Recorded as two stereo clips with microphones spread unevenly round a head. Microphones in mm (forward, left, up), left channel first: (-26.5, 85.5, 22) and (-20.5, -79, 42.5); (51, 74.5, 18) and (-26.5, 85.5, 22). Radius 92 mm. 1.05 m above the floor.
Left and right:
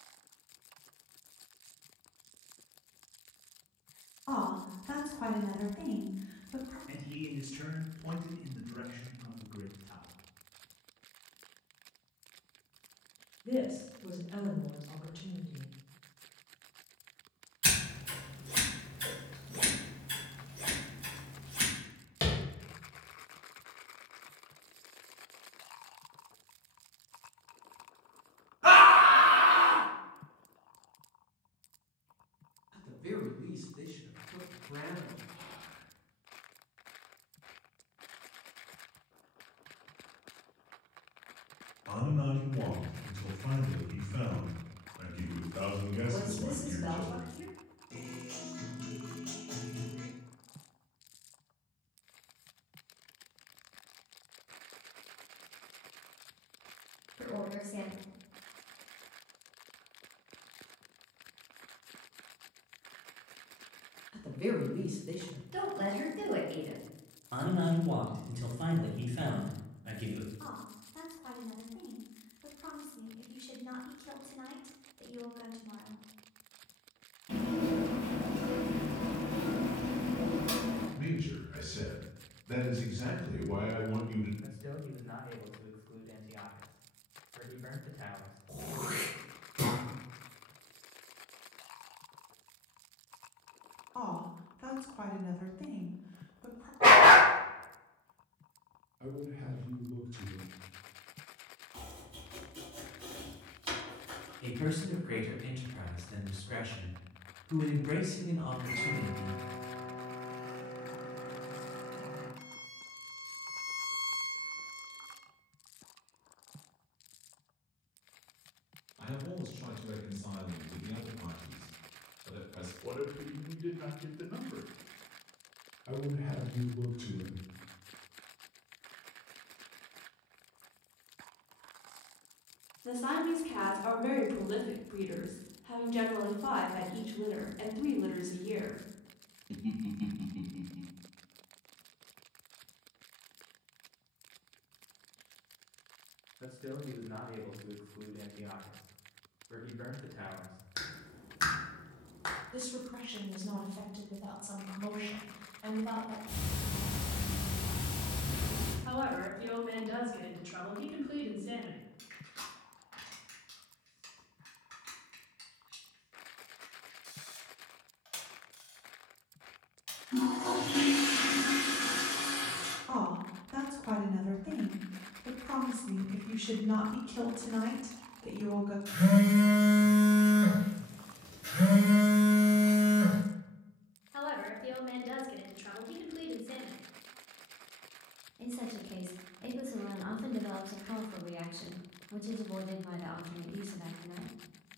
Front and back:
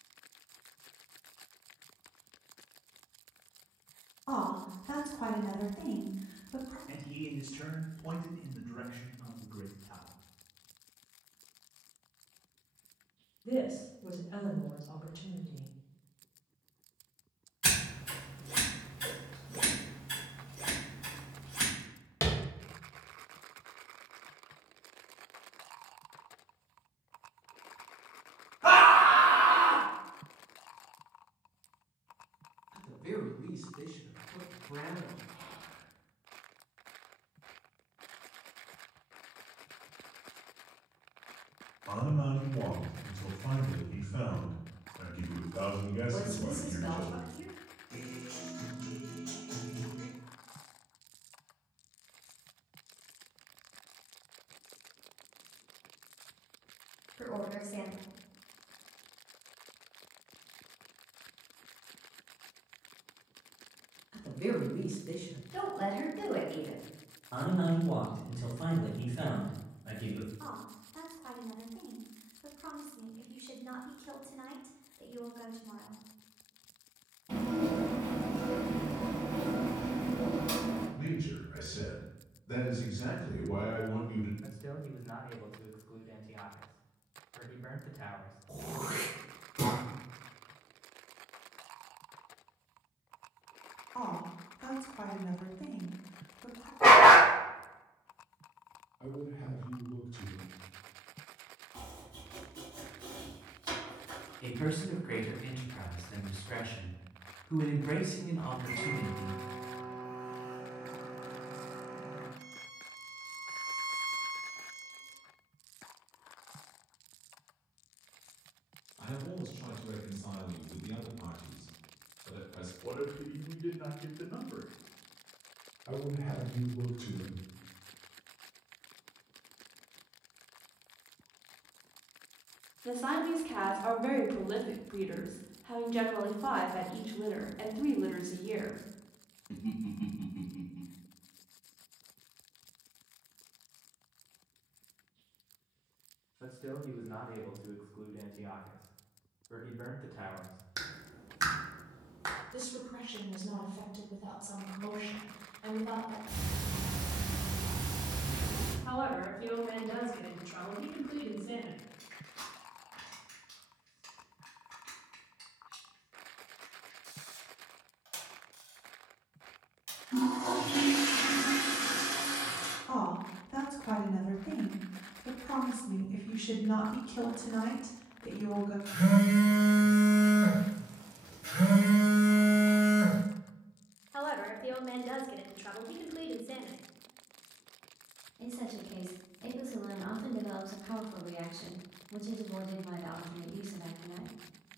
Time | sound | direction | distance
4.3 | a woman speaking | 15° left | 0.9 m
6.9 | a man speaking | 65° right | 0.7 m
13.4 | a woman speaking | 10° left | 0.7 m
17.6 | scissors | 95° right | 0.7 m
22.2 | tapping | 30° left | 0.5 m
28.6 | a scream | 75° right | 1.0 m
32.7 | a woman speaking | 90° right | 1.3 m
35.3 | whispering | 105° right | 1.1 m
41.9 | a man speaking | 60° right | 1.1 m
46.1 | a woman speaking | 10° right | 1.1 m
47.9 | a guitar | 160° right | 0.7 m
57.2 | a woman speaking | 40° left | 0.9 m
64.1 | a woman speaking | 175° right | 0.6 m
65.5 | a woman speaking | 105° right | 0.6 m
67.3 | a man speaking | 130° right | 0.7 m
70.4 | a woman speaking | 130° left | 0.7 m
77.3 | dishes clattering | 80° right | 1.4 m
81.0 | a man speaking | straight ahead | 1.2 m
84.4 | a man speaking | 65° right | 1.4 m
88.5 | throat clearing | 65° right | 1.2 m
94.0 | a woman speaking | 30° left | 0.6 m
96.8 | a dog barking | 90° right | 0.8 m
99.0 | a man speaking | 45° right | 0.6 m
101.7 | chopping | 145° right | 1.2 m
104.4 | a man speaking | 60° left | 0.9 m
108.7 | a microwave | 55° right | 1.1 m
112.4 | a violin | 130° right | 1.0 m
119.0 | a man speaking | 40° right | 1.0 m
122.8 | a man speaking | 10° left | 0.9 m
125.9 | a man speaking | 35° right | 1.0 m
132.8 | a woman speaking | 100° left | 0.8 m
139.5 | laughter | 50° right | 0.7 m
146.4 | a man speaking | 105° right | 1.0 m
150.8 | a clap | 145° left | 0.6 m
152.5 | a woman speaking | 170° right | 1.1 m
156.3 | ticking | 145° left | 0.5 m
158.8 | a woman speaking | 70° right | 1.0 m
162.0 | crushing | 105° right | 1.0 m
167.0 | a camera shutter | 160° left | 0.8 m
170.1 | a toilet flushing | 25° left | 0.8 m
172.9 | a woman speaking | 15° right | 1.3 m
178.8 | a phone buzzing | 150° right | 1.0 m
184.1 | a woman speaking | 55° left | 0.6 m
188.4 | a woman speaking | 170° right | 0.5 m